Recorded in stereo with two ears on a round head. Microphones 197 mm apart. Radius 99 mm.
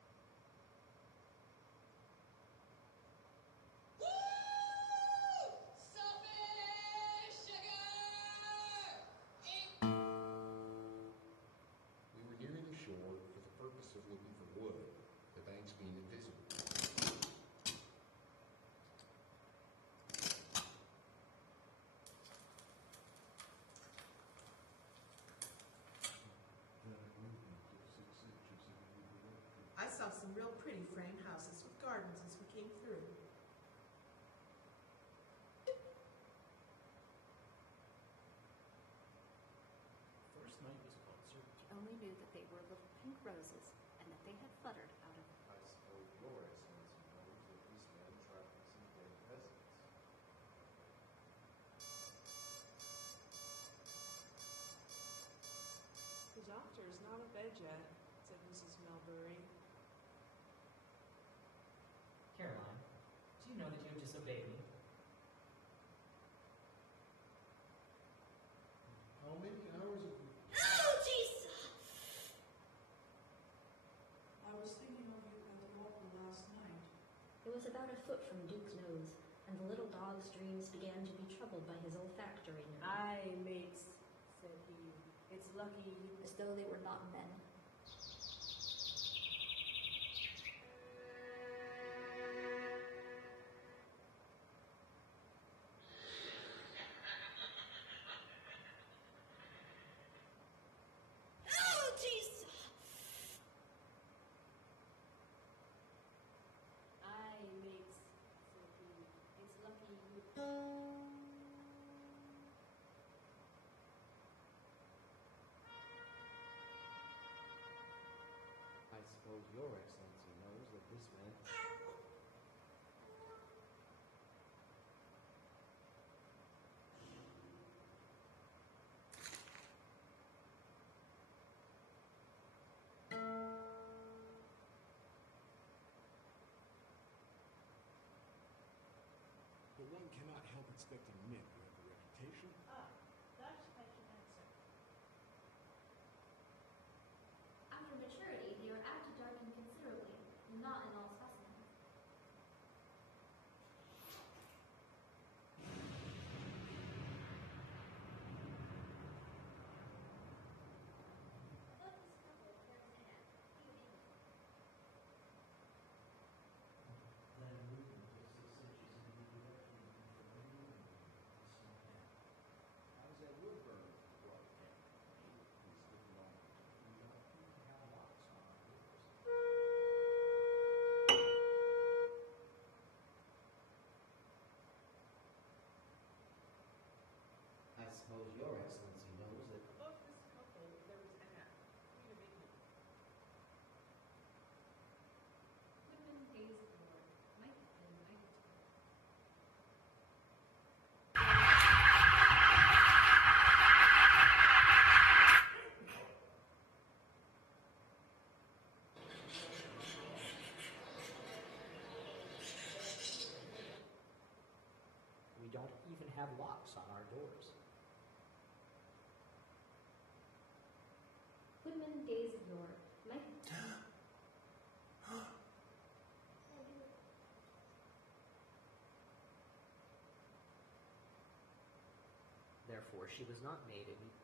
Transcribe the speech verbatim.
Of looking for wood, the banks being invisible. I saw some real pretty frame houses with gardens as we came through. First night was concert. He only knew that they were little pink roses and that they had fluttered out of I suppose Doris has some knowledge that these men traveled some dead peasants. The doctor is not in bed yet, said Missus Melbury. Caroline, do you know that you have disobeyed me? How many hours of... Oh, Jesus! I was thinking of you at the opera last night. It was about a foot from Duke's nose, and the little dog's dreams began to be troubled by his olfactory nerve. Aye, mates, said he. It's lucky. As though they were not men. I suppose Your Excellency knows that this man... But one cannot help expecting men who have a reputation. Ah, that I can answer. After maturity, they are apt to darken considerably, not in all specimens. I suppose Your Excellency knows that above this couple there was Anne, Queen of England. Woodman Hayes Lord might have been knighted to her. We don't even have locks on our doors. Woodman Days of Yore might have Therefore, she was not made any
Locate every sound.
4.0 s a shout: 45° right (ahead or behind), 1.9 m; by 9.7 s 50° right (ahead or behind), 5 m
9.8 s a guitar: 70° left (ahead or behind), 0.7 m
12.1 s a man speaking: 45° right (ahead or behind), 1.7 m
16.5 s tape being pulled: 60° left (ahead or behind), 0.9 m
22.1 s frying: 50° right (ahead or behind), 2 m
26.2 s a man speaking: 75° right (ahead or behind), 3.5 m
29.8 s a woman speaking: 55° left (ahead or behind), 1.8 m
35.7 s a cowbell: 80° left, 0.8 m
40.2 s a man speaking: 35° right (ahead or behind), 1.3 m
41.6 s a woman speaking: 10° left (ahead or behind), 0.8 m
45.5 s a man speaking: 15° right (ahead or behind), 2 m
51.8 s an alarm clock: 60° right (ahead or behind), 2.5 m
56.4 s a woman speaking: 25° right (ahead or behind), 1.1 m
62.3 s a man speaking: 30° right (ahead or behind), 4 m
68.9 s a man speaking: 45° left (ahead or behind), 1.8 m
70.5 s a shout: 55° right (ahead or behind), 5.5 m
74.4 s a woman speaking: 55° left (ahead or behind), 6.5 m
77.5 s a woman speaking: 5° left (ahead or behind), 1.6 m
82.8 s a woman speaking: 10° left (ahead or behind), 1.7 m
86.2 s a woman speaking: 30° right (ahead or behind), 1.3 m
87.9 s a bird: 65° left (ahead or behind), 1.5 m
90.6 s a violin: 5° left (ahead or behind), 1.9 m
95.8 s laughter: 10° right (ahead or behind), 6 m
101.4 s a shout: 30° right (ahead or behind), 1.0 m
107.0 s a woman speaking: 25° right (ahead or behind), 1.3 m
110.4 s a guitar: 35° left (ahead or behind), 2 m
115.6 s a trumpet: 40° left (ahead or behind), 1.8 m
118.9 s a man speaking: 25° left (ahead or behind), 0.9 m
121.4 s a cat meowing: 85° right, 4 m
126.9 s a rattle: 80° left, 6 m
129.1 s crumpling: 55° right (ahead or behind), 1.5 m
133.1 s a guitar: 60° left (ahead or behind), 2 m
139.8 s a man speaking: 35° right (ahead or behind), 0.9 m
142.7 s a woman speaking: centre (ahead or behind), 2.5 m
147.7 s a woman speaking: 75° left (ahead or behind), 5.5 m
153.6 s a zipper: 60° left (ahead or behind), 4.5 m
155.6 s an explosion: 90° left, 4.5 m
161.7 s a woman speaking: 35° left (ahead or behind), 2.5 m
166.8 s a man speaking: 80° left, 6.5 m
173.0 s a man speaking: 55° right (ahead or behind), 3 m
176.8 s a man speaking: 45° right (ahead or behind), 4 m
179.2 s a flute: 50° left (ahead or behind), 0.9 m
181.1 s a piano: 30° right (ahead or behind), 0.5 m
187.8 s a man speaking: 40° right (ahead or behind), 5 m
189.7 s a woman speaking: 10° right (ahead or behind), 2 m
195.9 s a woman speaking: 65° right (ahead or behind), 5 m
201.2 s an alarm: 5° right (ahead or behind), 0.5 m
205.5 s a sneeze: 45° right (ahead or behind), 4 m
209.0 s a bird: centre (ahead or behind), 1.7 m
215.4 s a man speaking: 25° right (ahead or behind), 1.3 m
221.6 s a woman speaking: 25° left (ahead or behind), 1.5 m
223.4 s a gasp: 20° right (ahead or behind), 1.9 m
226.2 s a child speaking: 30° left (ahead or behind), 3 m
232.6 s a man speaking: 10° left (ahead or behind), 1.0 m